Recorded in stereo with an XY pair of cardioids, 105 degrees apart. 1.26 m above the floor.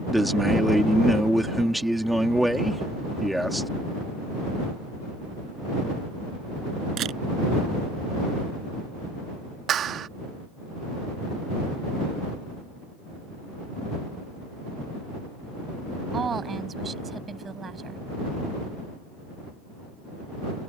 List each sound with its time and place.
0.1 s a man speaking: 5° right
7.0 s a camera shutter: 60° right
9.7 s a clap: 60° right
16.1 s a woman speaking: 40° right